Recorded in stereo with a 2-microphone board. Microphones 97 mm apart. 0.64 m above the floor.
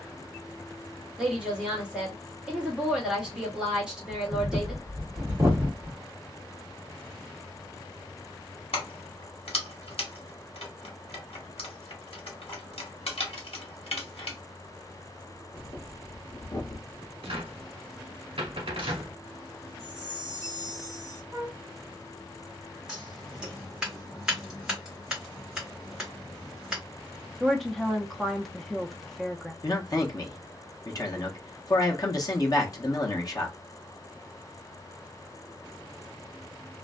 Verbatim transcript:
Lady Josiana said, "It is a bore that I should be obliged to marry Lord David." George and Helen climbed the hill to the fairground. "Do not thank me," returned the Knook, "for I have come to send you back to the millinery shop."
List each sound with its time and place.
1.2 s a woman speaking: 5° right (ahead or behind), 1.1 m
4.1 s breathing: 30° right (ahead or behind), 1.5 m
8.7 s keys jangling: 75° left (ahead or behind), 0.9 m
14.8 s breathing: 45° left (ahead or behind), 1.0 m
17.2 s a cupboard door: 70° right (ahead or behind), 1.1 m
19.8 s a chime: 35° left (ahead or behind), 1.4 m
21.3 s a flute: 40° right (ahead or behind), 1.2 m
22.9 s scissors: 5° right (ahead or behind), 1.5 m
27.4 s a woman speaking: centre (ahead or behind), 0.6 m
29.6 s a man speaking: 40° left (ahead or behind), 0.8 m